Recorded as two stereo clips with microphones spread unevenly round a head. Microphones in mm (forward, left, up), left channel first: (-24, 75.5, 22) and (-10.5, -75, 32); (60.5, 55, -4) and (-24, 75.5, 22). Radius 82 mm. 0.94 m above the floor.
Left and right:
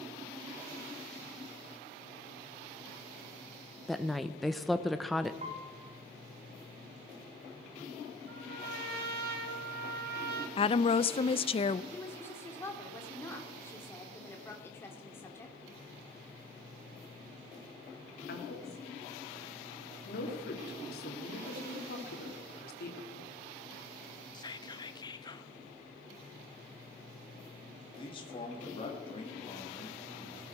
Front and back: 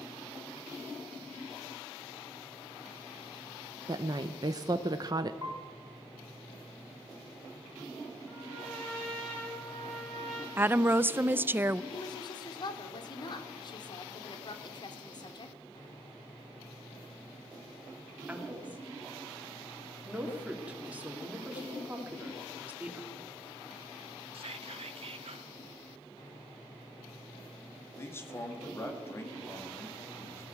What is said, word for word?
That night, they slept at a cottage. Adam rose from his chair. He was her sister's lover, was he not? She said, with an abrupt interest in the subject. No fruit is so universally popular as the apple. These formed the red drink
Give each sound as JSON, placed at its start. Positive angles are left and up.
{"t": 3.9, "sound": "a woman speaking", "azimuth_deg": 175, "distance_m": 0.6}
{"t": 5.4, "sound": "a piano", "azimuth_deg": -130, "distance_m": 2.0}
{"t": 8.3, "sound": "a trumpet", "azimuth_deg": -95, "distance_m": 2.5}
{"t": 10.6, "sound": "a woman speaking", "azimuth_deg": 90, "distance_m": 0.5}
{"t": 11.9, "sound": "a woman speaking", "azimuth_deg": 20, "distance_m": 2.5}
{"t": 18.3, "sound": "a woman speaking", "azimuth_deg": 90, "distance_m": 3.0}
{"t": 24.3, "sound": "whispering", "azimuth_deg": 155, "distance_m": 1.3}
{"t": 28.0, "sound": "a man speaking", "azimuth_deg": 40, "distance_m": 2.0}